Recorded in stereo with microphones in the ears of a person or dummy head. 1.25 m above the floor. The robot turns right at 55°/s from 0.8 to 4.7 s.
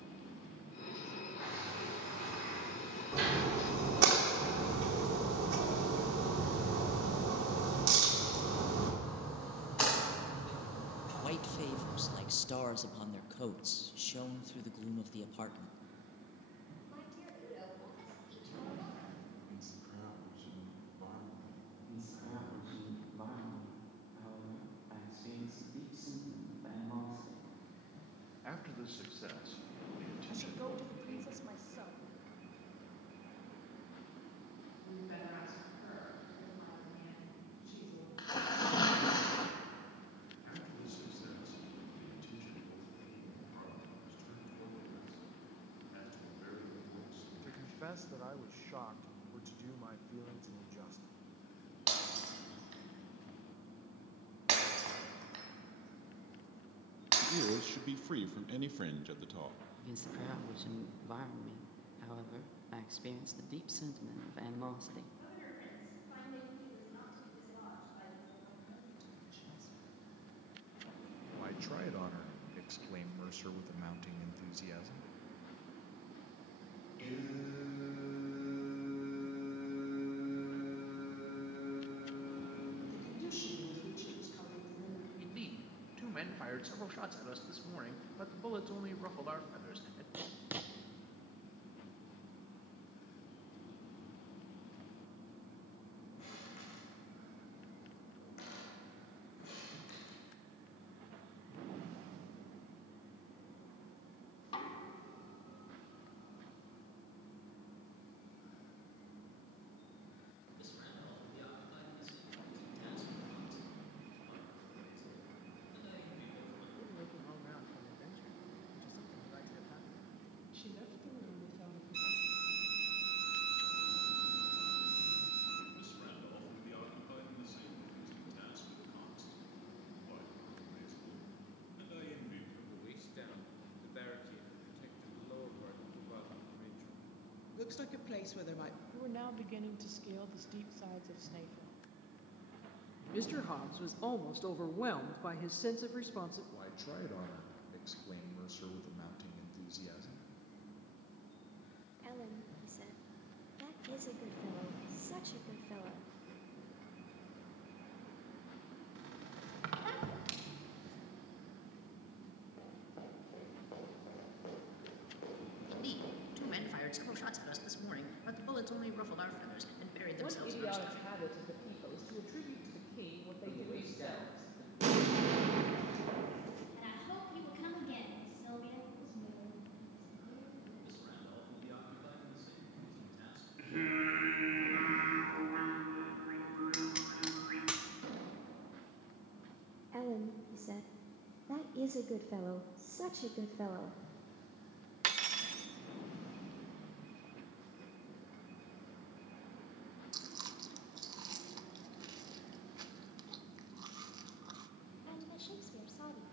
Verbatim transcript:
White favors, like stars upon their coats, shone through the gloom of the apartment. My dear Udo, what is each other? Establishing violently. Establishing violently. However, I experienced a deep symptom of animosity. After this success, we attended... I should go to the princess myself. We'd better ask her, replied the man. She's a little... After this success, the attention of both Payne and Carlyle was turned toward the rest, as to a very important story. To confess that I was shocked were to do my feelings an injustice. Ears should be free from any fringe at the top. Against the crowd which environed me, however, I experienced a deep sentiment of animosity. Governor Prince, finding he was not to be dislodged by his appointment. Why, try it on her, exclaimed Mercer with a mounting enthusiasm. The conditions which it was coming through. Indeed. Two men fired several shots at us this morning, but the bullets only ruffled our feathers. Miss Randolph will be occupied in this evening with two tasks for the consul. One, according to the naive of... Really looking all around for an adventure, which is something I'd like to have happen. She left the room without a... Miss Randolph will be occupied in this evening with two tasks for the consul. One, according to the naive... From the waist down, the barricade had protected the lower part of the bottom from entry. Looks like a place where there might... We were now beginning to scale the steep sides of Snæfell. Mister Hobbs was almost overwhelmed by his sense of responsibility. Why, try it on her, exclaimed Mercer with a mounting enthusiasm. Ellen, he said, that is a good fellow, such a good fellow. Indeed, two men fired several shots at us this morning, but the bullets only ruffled our feathers and buried themselves in our stuff. One idiotic habit of the people is to attribute to the king what they do themselves. And I hope you will come again, Miss Sylvia. Miss Randolph will be occupied in this evening with two tasks. Ellen, he said, that is a good fellow, such a good fellow. And Miss Shakespeare saw the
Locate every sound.
1.4 s a sliding door: 175° right, 5 m; by 3.5 s 65° right, 5 m
3.1 s a splash: 15° right (ahead or behind), 3 m; by 8.9 s 75° right (ahead or behind), 3 m
9.0 s a splash: 5° left (ahead or behind), 6 m
11.2 s a man speaking: 35° left (ahead or behind), 0.7 m
16.8 s a woman speaking: centre (ahead or behind), 5.5 m
19.4 s a man speaking: 70° right (ahead or behind), 2 m
21.8 s a man speaking: 15° right (ahead or behind), 2.5 m
28.4 s a man speaking: 5° right (ahead or behind), 1.4 m
30.3 s a woman speaking: 15° right (ahead or behind), 1.5 m
34.8 s a woman speaking: 90° left, 3 m
38.2 s tearing paper: 25° left (ahead or behind), 1.1 m
40.4 s a man speaking: 80° left, 3 m
47.4 s a man speaking: 15° right (ahead or behind), 0.5 m
51.9 s breaking glass: 35° right (ahead or behind), 2.5 m
57.2 s a man speaking: 30° right (ahead or behind), 0.6 m
59.8 s a man speaking: 5° right (ahead or behind), 0.8 m
65.2 s a woman speaking: 45° left (ahead or behind), 4.5 m
68.5 s a woman speaking: 65° right (ahead or behind), 2.5 m
71.3 s a man speaking: 65° right (ahead or behind), 0.5 m
77.0 s singing: 10° left (ahead or behind), 6 m
82.8 s a woman speaking: 20° left (ahead or behind), 3.5 m
85.2 s a man speaking: 5° right (ahead or behind), 0.9 m
90.1 s writing: 10° right (ahead or behind), 0.7 m
96.2 s footsteps: 40° left (ahead or behind), 5 m; by 100.2 s 70° left (ahead or behind), 4.5 m
104.4 s knocking: 35° left (ahead or behind), 1.2 m
110.5 s a man speaking: 80° left, 4.5 m
116.8 s a man speaking: 15° left (ahead or behind), 1.1 m
120.5 s a woman speaking: 5° right (ahead or behind), 2.5 m
121.9 s a violin: 55° right (ahead or behind), 1.1 m
125.7 s a man speaking: 55° left (ahead or behind), 1.8 m
132.6 s a man speaking: 60° left (ahead or behind), 1.3 m
137.6 s a woman speaking: 50° left (ahead or behind), 0.6 m
138.9 s a woman speaking: 50° right (ahead or behind), 0.7 m
143.1 s a woman speaking: 10° left (ahead or behind), 0.5 m
146.5 s a man speaking: 20° left (ahead or behind), 0.8 m
152.0 s a woman speaking: 10° right (ahead or behind), 0.8 m
158.9 s a squeak: 75° right (ahead or behind), 1.2 m
162.6 s running footsteps: 20° left (ahead or behind), 6.5 m; by 166.5 s 70° left (ahead or behind), 5 m
165.7 s a man speaking: 85° left, 1.1 m
170.2 s a woman speaking: 15° left (ahead or behind), 0.8 m
173.4 s a man speaking: 15° left (ahead or behind), 2.0 m
174.8 s an explosion: 40° right (ahead or behind), 1.0 m
176.8 s a woman speaking: 45° left (ahead or behind), 2.5 m
178.8 s a woman speaking: 40° left (ahead or behind), 6 m
180.8 s a man speaking: 75° right (ahead or behind), 1.8 m
183.6 s singing: 45° right (ahead or behind), 1.8 m
186.7 s a pop: 5° right (ahead or behind), 0.7 m
188.0 s an explosion: 80° right, 1.5 m
189.9 s a woman speaking: 15° right (ahead or behind), 0.6 m
195.0 s cutlery clinking: 45° right (ahead or behind), 0.5 m
200.1 s chewing: 25° right (ahead or behind), 0.6 m
205.1 s a woman speaking: 30° left (ahead or behind), 0.8 m